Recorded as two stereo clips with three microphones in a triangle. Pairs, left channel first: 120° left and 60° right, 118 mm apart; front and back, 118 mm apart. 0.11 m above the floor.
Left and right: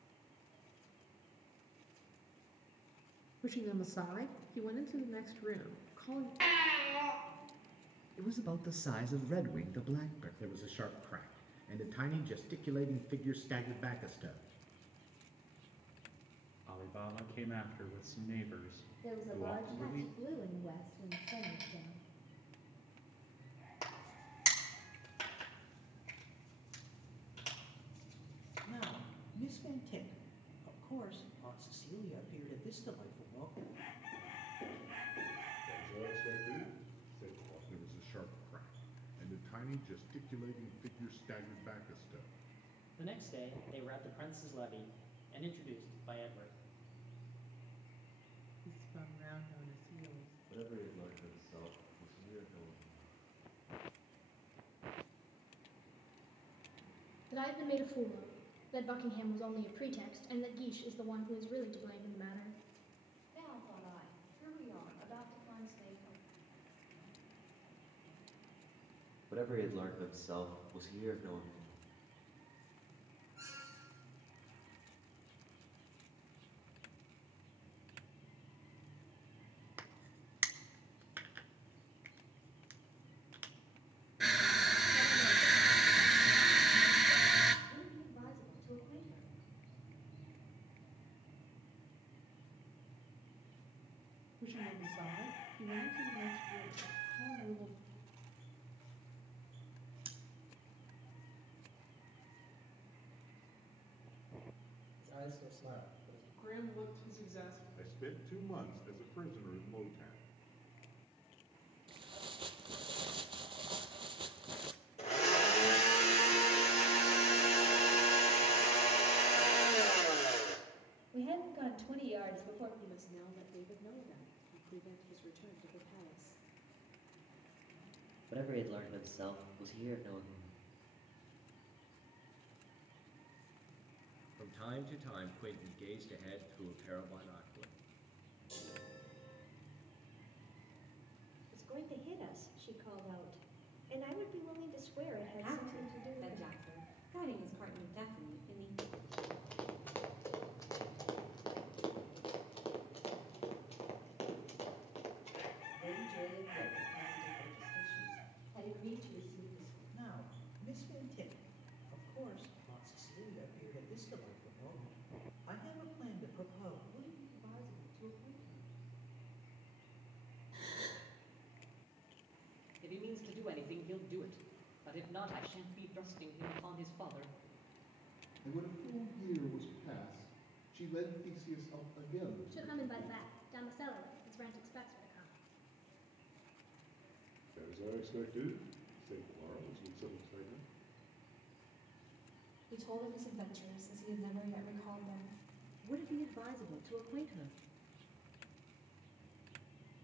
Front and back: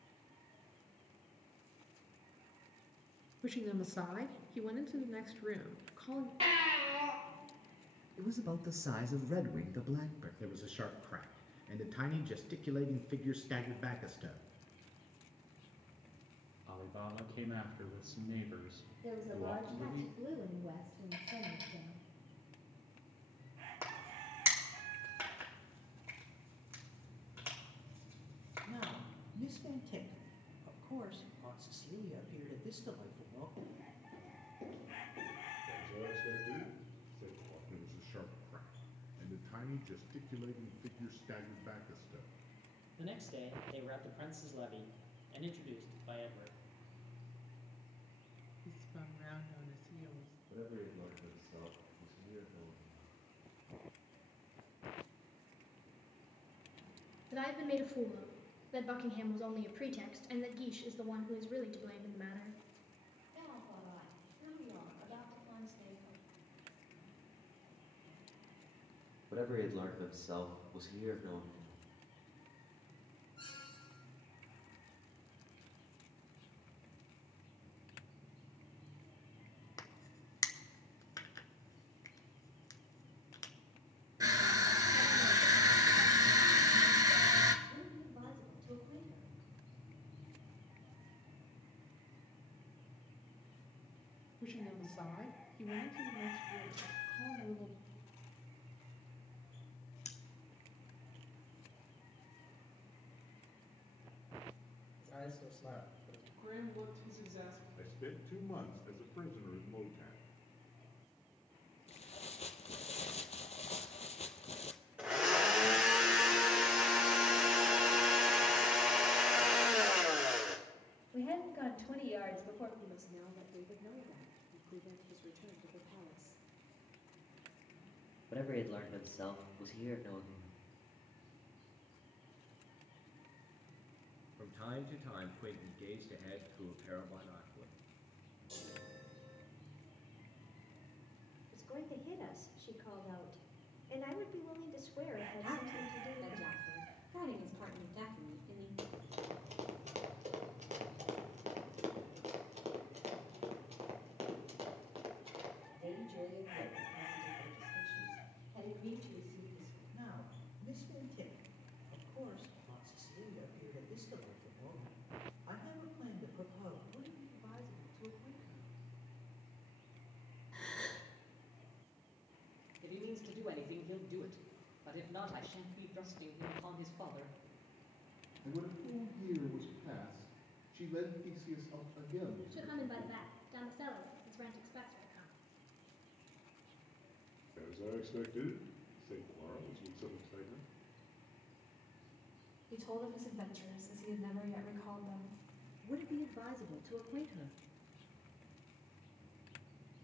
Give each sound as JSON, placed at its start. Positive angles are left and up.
{"t": 3.4, "sound": "a woman speaking", "azimuth_deg": 95, "distance_m": 1.2}
{"t": 6.4, "sound": "a baby crying", "azimuth_deg": -145, "distance_m": 7.5}
{"t": 8.2, "sound": "a man speaking", "azimuth_deg": -170, "distance_m": 1.2}
{"t": 10.4, "sound": "a man speaking", "azimuth_deg": -110, "distance_m": 1.1}
{"t": 16.7, "sound": "a man speaking", "azimuth_deg": 180, "distance_m": 1.9}
{"t": 19.0, "sound": "a woman speaking", "azimuth_deg": 175, "distance_m": 2.5}
{"t": 21.1, "sound": "tapping", "azimuth_deg": -140, "distance_m": 4.0}
{"t": 23.8, "sound": "a crack", "azimuth_deg": 110, "distance_m": 4.0}
{"t": 28.7, "sound": "a man speaking", "azimuth_deg": 140, "distance_m": 3.0}
{"t": 33.6, "sound": "footsteps", "azimuth_deg": -175, "distance_m": 7.0}
{"t": 35.7, "sound": "a man speaking", "azimuth_deg": 180, "distance_m": 6.0}
{"t": 37.7, "sound": "a man speaking", "azimuth_deg": -175, "distance_m": 1.2}
{"t": 43.0, "sound": "a man speaking", "azimuth_deg": -165, "distance_m": 2.5}
{"t": 48.6, "sound": "a woman speaking", "azimuth_deg": -80, "distance_m": 1.6}
{"t": 50.5, "sound": "a man speaking", "azimuth_deg": 180, "distance_m": 3.5}
{"t": 57.3, "sound": "a woman speaking", "azimuth_deg": 100, "distance_m": 2.0}
{"t": 63.3, "sound": "a woman speaking", "azimuth_deg": -170, "distance_m": 6.5}
{"t": 69.3, "sound": "a man speaking", "azimuth_deg": -130, "distance_m": 3.0}
{"t": 73.4, "sound": "a squeak", "azimuth_deg": -5, "distance_m": 1.1}
{"t": 79.8, "sound": "a crack", "azimuth_deg": -5, "distance_m": 0.7}
{"t": 84.2, "sound": "crushing", "azimuth_deg": -145, "distance_m": 1.0}
{"t": 87.7, "sound": "a woman speaking", "azimuth_deg": 135, "distance_m": 6.0}
{"t": 94.4, "sound": "a woman speaking", "azimuth_deg": -80, "distance_m": 2.5}
{"t": 96.7, "sound": "a crack", "azimuth_deg": 140, "distance_m": 4.5}
{"t": 100.0, "sound": "scissors", "azimuth_deg": -20, "distance_m": 1.0}
{"t": 105.0, "sound": "a man speaking", "azimuth_deg": -85, "distance_m": 7.5}
{"t": 106.3, "sound": "a woman speaking", "azimuth_deg": -175, "distance_m": 5.0}
{"t": 107.8, "sound": "a man speaking", "azimuth_deg": 70, "distance_m": 2.5}
{"t": 111.9, "sound": "tearing paper", "azimuth_deg": -20, "distance_m": 0.8}
{"t": 115.0, "sound": "a blender", "azimuth_deg": 100, "distance_m": 1.8}
{"t": 121.1, "sound": "a woman speaking", "azimuth_deg": -70, "distance_m": 3.0}
{"t": 122.8, "sound": "a woman speaking", "azimuth_deg": 120, "distance_m": 4.5}
{"t": 128.3, "sound": "a man speaking", "azimuth_deg": -70, "distance_m": 1.9}
{"t": 134.4, "sound": "a man speaking", "azimuth_deg": -145, "distance_m": 1.2}
{"t": 138.5, "sound": "a chime", "azimuth_deg": 150, "distance_m": 4.5}
{"t": 141.5, "sound": "a woman speaking", "azimuth_deg": -65, "distance_m": 2.0}
{"t": 145.4, "sound": "a woman speaking", "azimuth_deg": -130, "distance_m": 4.0}
{"t": 148.8, "sound": "running footsteps", "azimuth_deg": -145, "distance_m": 1.8}
{"t": 155.8, "sound": "a woman speaking", "azimuth_deg": 175, "distance_m": 6.5}
{"t": 159.9, "sound": "a man speaking", "azimuth_deg": 140, "distance_m": 6.5}
{"t": 166.9, "sound": "a woman speaking", "azimuth_deg": -90, "distance_m": 5.5}
{"t": 170.5, "sound": "a gasp", "azimuth_deg": -85, "distance_m": 5.5}
{"t": 172.8, "sound": "a man speaking", "azimuth_deg": -125, "distance_m": 3.0}
{"t": 178.4, "sound": "a man speaking", "azimuth_deg": 125, "distance_m": 4.0}
{"t": 182.5, "sound": "a woman speaking", "azimuth_deg": 160, "distance_m": 1.7}
{"t": 187.6, "sound": "a man speaking", "azimuth_deg": -80, "distance_m": 2.5}
{"t": 192.7, "sound": "a woman speaking", "azimuth_deg": -105, "distance_m": 5.0}
{"t": 195.8, "sound": "a woman speaking", "azimuth_deg": -120, "distance_m": 1.6}